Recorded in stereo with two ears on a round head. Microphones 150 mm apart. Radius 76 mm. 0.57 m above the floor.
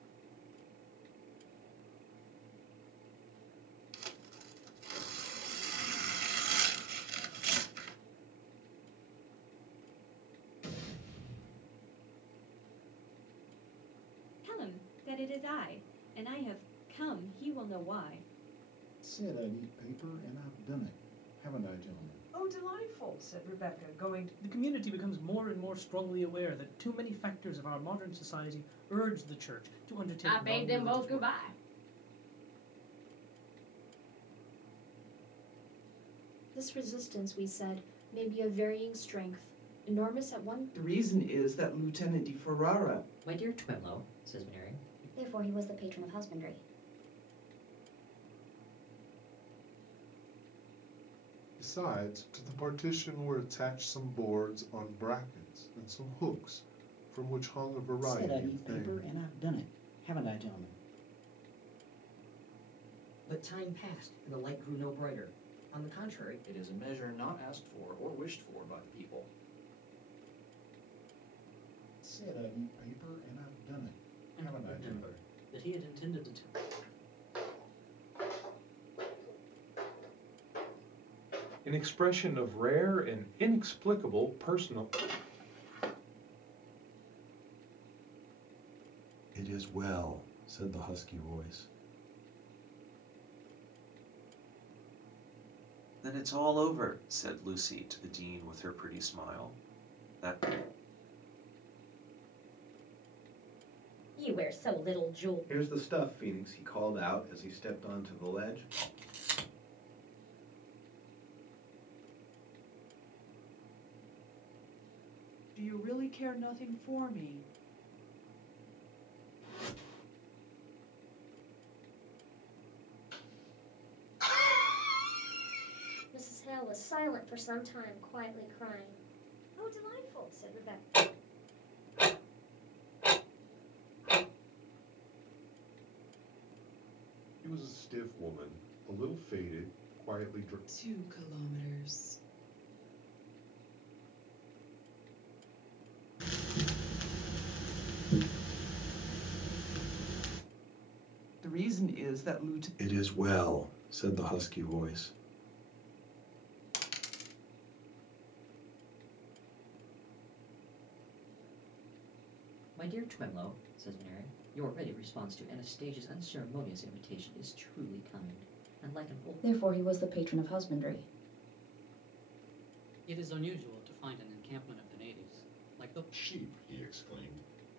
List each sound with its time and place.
3.9 s tearing paper: 60° right (ahead or behind), 0.9 m
10.6 s an explosion: 50° left (ahead or behind), 2.5 m
14.4 s a woman speaking: 40° left (ahead or behind), 1.0 m
19.0 s a man speaking: 25° left (ahead or behind), 1.0 m
22.3 s a woman speaking: 30° left (ahead or behind), 3.5 m
24.4 s a man speaking: 20° left (ahead or behind), 0.7 m
30.2 s a woman speaking: 60° left (ahead or behind), 2 m
36.5 s a woman speaking: 40° left (ahead or behind), 1.7 m
40.8 s a woman speaking: 50° left (ahead or behind), 1.5 m
43.2 s a man speaking: 55° left (ahead or behind), 1.6 m
45.2 s a woman speaking: 45° right (ahead or behind), 1.2 m
51.6 s a man speaking: 15° left (ahead or behind), 1.0 m
58.0 s a man speaking: 30° left (ahead or behind), 0.9 m
63.3 s a man speaking: 40° left (ahead or behind), 3 m
66.5 s a man speaking: 50° left (ahead or behind), 1.3 m
72.0 s a man speaking: 25° left (ahead or behind), 3.5 m
74.4 s a man speaking: 30° left (ahead or behind), 1.6 m
76.5 s footsteps: 25° right (ahead or behind), 1.3 m; by 81.5 s 55° left (ahead or behind), 2.5 m
81.7 s a man speaking: 35° right (ahead or behind), 1.2 m
84.9 s dishes clattering: centre (ahead or behind), 1.9 m
89.3 s a man speaking: 25° right (ahead or behind), 1.3 m
96.0 s a man speaking: 20° right (ahead or behind), 1.3 m
100.4 s a dropped coin: 25° left (ahead or behind), 1.2 m
104.2 s a woman speaking: 20° left (ahead or behind), 2 m
105.5 s a man speaking: 10° left (ahead or behind), 1.9 m
108.7 s a camera shutter: 10° right (ahead or behind), 1.2 m
115.6 s a woman speaking: 50° left (ahead or behind), 0.9 m
119.4 s a whoosh: 35° left (ahead or behind), 1.7 m
123.1 s a cough: 60° left (ahead or behind), 2 m
126.1 s a woman speaking: 30° left (ahead or behind), 1.6 m
129.6 s a woman speaking: 30° left (ahead or behind), 1.7 m
130.9 s ticking: 10° left (ahead or behind), 1.2 m
137.4 s a man speaking: 30° right (ahead or behind), 1.5 m
140.7 s a woman speaking: 40° left (ahead or behind), 2 m
146.2 s a thud: 85° left, 1.9 m
151.4 s a woman speaking: centre (ahead or behind), 1.0 m
152.8 s a man speaking: 5° left (ahead or behind), 1.1 m
156.7 s a dropped coin: 65° left (ahead or behind), 0.8 m
162.8 s a man speaking: 5° right (ahead or behind), 1.1 m
169.4 s a woman speaking: 25° left (ahead or behind), 1.2 m
173.1 s a man speaking: 40° right (ahead or behind), 1.1 m
176.1 s a man speaking: 30° left (ahead or behind), 1.7 m